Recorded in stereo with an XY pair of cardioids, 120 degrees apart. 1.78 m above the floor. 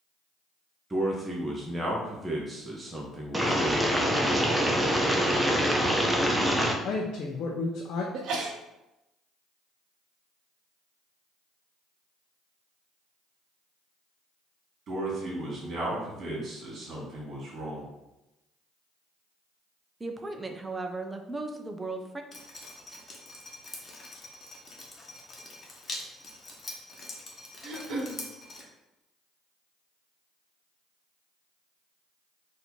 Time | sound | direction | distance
0.9 | a man speaking | 10° right | 0.8 m
3.3 | boiling | 10° right | 0.7 m
6.8 | a woman speaking | 60° left | 0.6 m
8.1 | a sneeze | 60° right | 0.6 m
14.9 | a man speaking | 45° right | 2.5 m
20.0 | a woman speaking | 15° right | 0.6 m
22.3 | dripping | 30° left | 1.1 m
27.6 | throat clearing | 55° right | 1.0 m